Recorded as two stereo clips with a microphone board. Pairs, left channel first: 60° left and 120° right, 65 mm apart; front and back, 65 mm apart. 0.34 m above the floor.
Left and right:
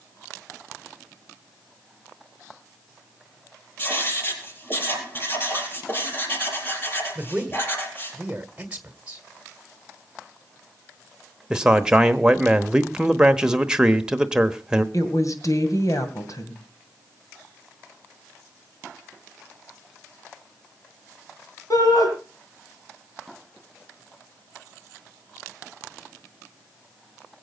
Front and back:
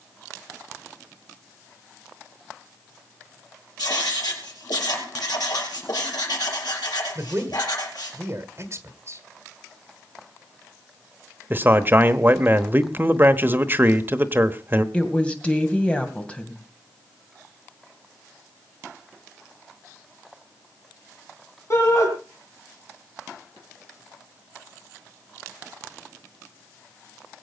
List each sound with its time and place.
3.8 s writing: 5° left, 4 m
7.2 s a man speaking: 175° left, 1.8 m
11.5 s a man speaking: 170° left, 0.9 m
14.9 s a woman speaking: 70° left, 2.5 m
21.7 s a shout: 40° left, 3 m